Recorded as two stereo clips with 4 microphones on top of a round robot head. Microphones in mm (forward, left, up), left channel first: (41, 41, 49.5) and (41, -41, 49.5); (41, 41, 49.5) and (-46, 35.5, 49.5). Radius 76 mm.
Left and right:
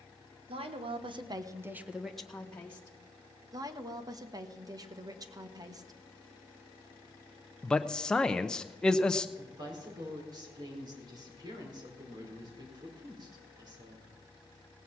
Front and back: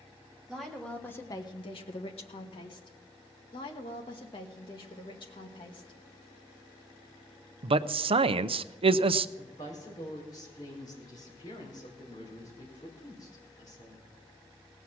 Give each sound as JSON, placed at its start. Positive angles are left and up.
{"t": 0.5, "sound": "a woman speaking", "azimuth_deg": -90, "distance_m": 1.5}
{"t": 3.5, "sound": "a woman speaking", "azimuth_deg": -45, "distance_m": 1.2}
{"t": 7.6, "sound": "a man speaking", "azimuth_deg": 170, "distance_m": 0.5}
{"t": 9.4, "sound": "a woman speaking", "azimuth_deg": -50, "distance_m": 4.5}